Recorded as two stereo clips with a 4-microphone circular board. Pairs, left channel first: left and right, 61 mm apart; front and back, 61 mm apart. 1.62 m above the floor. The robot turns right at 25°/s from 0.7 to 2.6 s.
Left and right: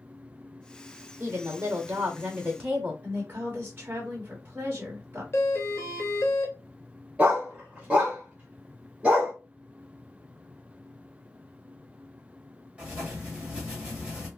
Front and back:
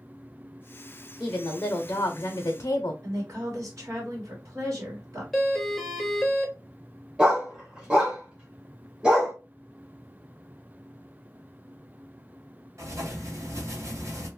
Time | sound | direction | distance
1.2 | a woman speaking | 55° right | 0.6 m
3.0 | a woman speaking | 145° right | 1.0 m
5.3 | a doorbell | 90° left | 0.7 m
7.2 | a dog barking | 120° right | 1.1 m
12.8 | writing | 160° right | 1.4 m